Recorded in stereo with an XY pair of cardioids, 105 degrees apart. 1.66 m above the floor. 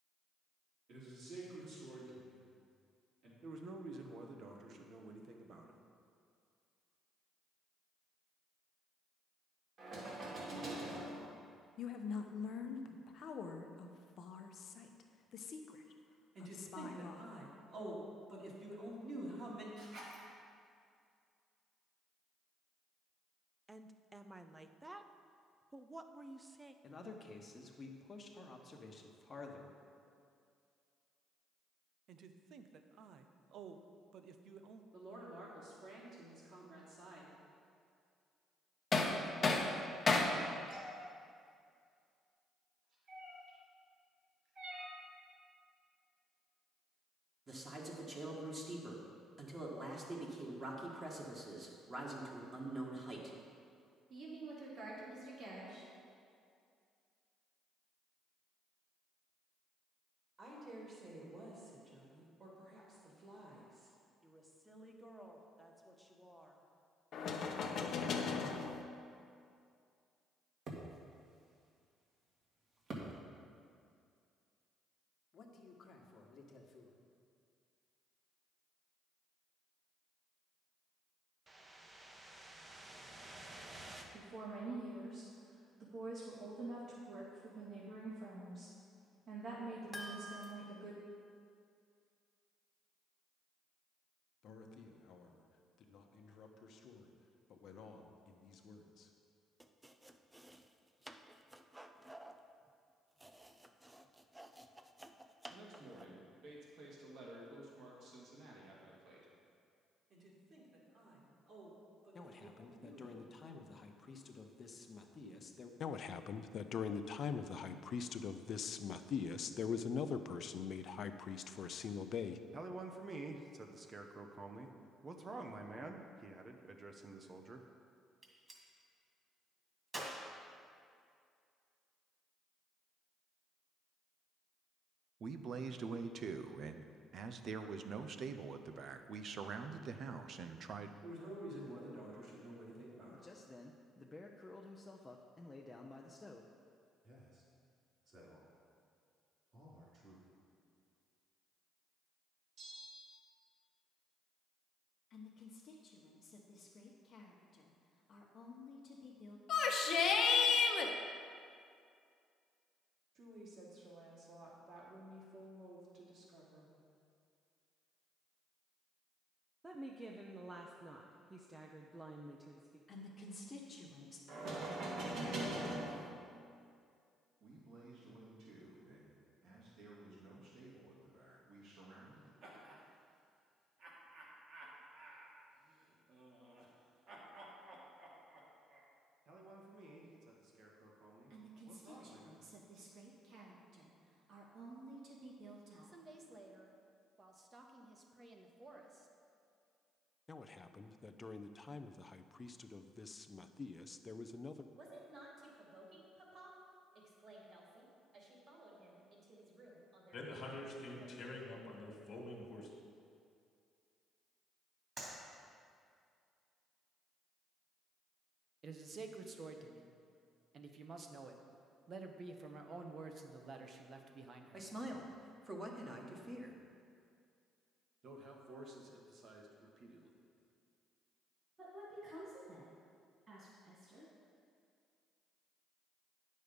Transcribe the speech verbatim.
It is a sacred story to me, and there was no reason why the doctor should know anything about it. You have not learned the power of far sight, the secret. And to spy that I, oh, but if you only knew how many... And am I like that? But what were you saying? In other cases, we push our observation farther. And to think that I, oh, but if you only... The Lord of Arkle sprang to his comrade's side. The sides of the channel grew steeper, until at last they became rocky precipices, rising to an unknown height. You mean with regard to Mister Garrish? I dare say it was, said Johnny, or perhaps the flies. You're a silly girl, that's what you are. What do you cry for, little fool? For many years, the boys were old enough to work for the neighboring farmers, and that made the Williams family a good... Dorothea, however, did not interrupt her story, but went on in these words. Next morning, Bates placed a letter postmarked Cincinnati on my plate. And to think that I, oh... Now it happened that during the time of the high priesthood of this Matthias, there... Now it happened that during the time of the high priesthood of this Matthias, there was another person made high priest for a single day. Only one for me, said the Scarecrow calmly. What's wrong, my man? He added, addressing the soldier. We blazed away too, and as there was no stable at the back, we surrounded the house and tried... There was no reason why the doctor should know anything about it. Just then, the bear curled himself up and lay down by the stove. Yes, said all. All are true. And the constituents of this great character are only to be built... For shame! Truly, said Sir Lancelot, that would be full loath to discover. Let me give him the last knot. He staggered blindly to his feet. And the constituents... We blazed away too, and as there was no stable at the back, we surrounded... Only one for me, said the Scarecrow calmly. And the constituents of this great character are only to be built up. Some days later, while stalking his prey in the forest... Now it happened that during the time of the high priesthood of this Matthias, there was another... Was it not too provoking, Papa? Exclaimed Elsie, as she followed him into his room on their... Then the hunters came tearing up on their foaming horses. It is a sacred story to me, and if you must know it, let it be from her own words in the letter she left behind her. I smiled, for what had I to fear? Don't have forces emphasized repeatedly. But what becomes of them? Asked Esther.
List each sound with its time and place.
0.9 s a man speaking: 70° right, 4 m
3.4 s a man speaking: 55° right, 1.2 m
9.8 s knocking: 55° right, 2.5 m
11.8 s a woman speaking: 60° left, 0.9 m
16.4 s a man speaking: 55° right, 2.5 m
19.8 s a zipper: 70° right, 2.5 m
23.7 s a woman speaking: 15° right, 0.6 m
26.8 s a man speaking: 35° left, 1.2 m
32.1 s a man speaking: 65° right, 0.7 m
34.9 s a woman speaking: 65° right, 3 m
38.9 s hammering: 30° left, 1.0 m
40.7 s a cat meowing: 50° right, 4 m
47.5 s a man speaking: 35° right, 1.7 m
54.1 s a woman speaking: 60° right, 2.5 m
60.4 s a woman speaking: 45° right, 2.5 m
64.2 s a woman speaking: straight ahead, 1.2 m
67.1 s knocking: 60° left, 0.9 m
70.7 s hammering: 55° right, 1.9 m
75.3 s a man speaking: 55° left, 1.4 m
81.5 s a whoosh: 25° right, 1.1 m
84.1 s a woman speaking: 65° right, 2 m
89.9 s a chime: 10° left, 1.3 m
94.4 s a man speaking: 65° left, 1.0 m
99.6 s chopping: 10° right, 0.5 m
105.5 s a man speaking: 60° right, 2 m
110.1 s a man speaking: 55° right, 2.5 m
112.2 s a man speaking: 40° left, 1.0 m
115.8 s a man speaking: 55° left, 0.5 m
122.5 s a man speaking: 30° right, 0.8 m
128.2 s a gunshot: 30° right, 2 m
135.2 s a man speaking: 55° right, 0.6 m
141.0 s a man speaking: 60° right, 4 m
143.1 s a man speaking: 20° left, 0.7 m
147.0 s a man speaking: 50° right, 3.5 m
152.6 s a bell: 65° right, 2.0 m
155.1 s a woman speaking: 55° left, 1.2 m
159.5 s a shout: 65° left, 1.0 m
163.2 s a woman speaking: 60° right, 2.5 m
169.6 s a woman speaking: 20° right, 0.8 m
172.9 s a woman speaking: 25° left, 1.3 m
174.3 s knocking: 70° right, 2 m
177.4 s a man speaking: 65° right, 2.5 m
182.4 s laughter: 55° right, 2.5 m
189.2 s a man speaking: 65° right, 1.9 m
191.3 s a woman speaking: 70° right, 2 m
195.8 s a woman speaking: 30° right, 1.2 m
200.3 s a man speaking: 25° left, 0.6 m
204.7 s a woman speaking: 55° right, 3 m
210.1 s a man speaking: 50° left, 1.9 m
215.0 s a clap: 45° right, 2.5 m
218.6 s a man speaking: 45° right, 1.0 m
224.5 s a man speaking: 25° right, 1.4 m
228.0 s a man speaking: 55° right, 1.6 m
231.6 s a woman speaking: 40° right, 2.5 m